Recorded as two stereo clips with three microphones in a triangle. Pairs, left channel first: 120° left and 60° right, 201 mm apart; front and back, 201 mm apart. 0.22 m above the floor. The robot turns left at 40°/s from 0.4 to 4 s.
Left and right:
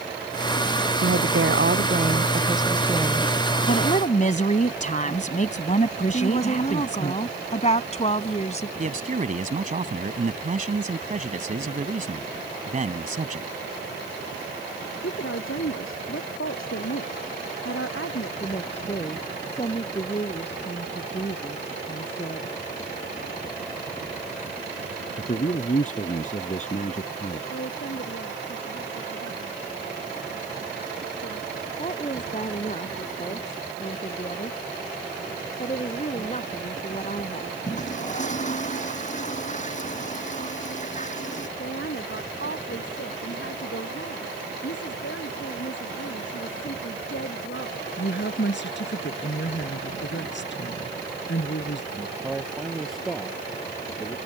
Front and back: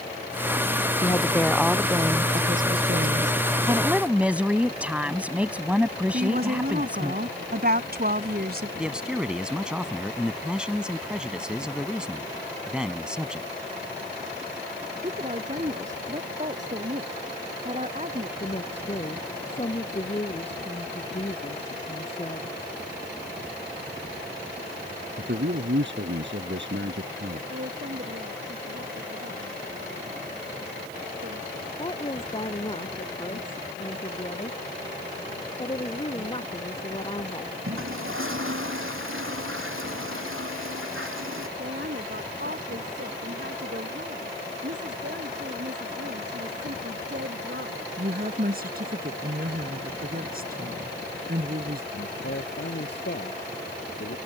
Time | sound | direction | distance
1.0 | a woman speaking | 65° right | ?
3.7 | a woman speaking | 115° left | ?
6.1 | a woman speaking | 165° left | ?
8.8 | a man speaking | 95° right | ?
15.0 | a woman speaking | 125° left | ?
18.4 | a woman speaking | 60° left | ?
25.2 | a man speaking | 170° left | ?
27.5 | a woman speaking | 145° left | ?
31.8 | a woman speaking | 65° left | ?
37.7 | a toilet flushing | 175° left | ?
41.6 | a woman speaking | 145° left | ?
48.0 | a woman speaking | 140° left | ?
51.9 | a man speaking | 30° left | ?